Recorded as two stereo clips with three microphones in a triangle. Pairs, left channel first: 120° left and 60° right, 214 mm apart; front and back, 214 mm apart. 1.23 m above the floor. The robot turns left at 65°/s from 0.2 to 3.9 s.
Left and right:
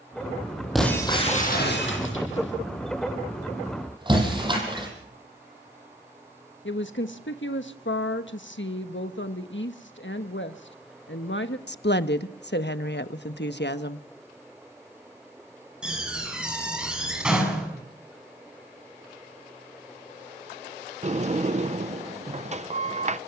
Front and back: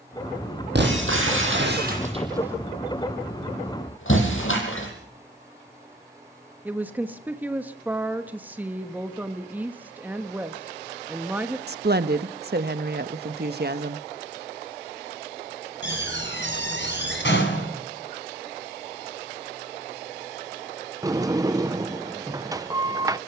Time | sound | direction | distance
0.8 | breaking glass | 150° right | 9.5 m
6.7 | a woman speaking | 100° left | 1.3 m
11.7 | a woman speaking | 145° left | 1.2 m
15.8 | a door slam | 25° left | 7.5 m
21.0 | a sliding door | 110° right | 0.7 m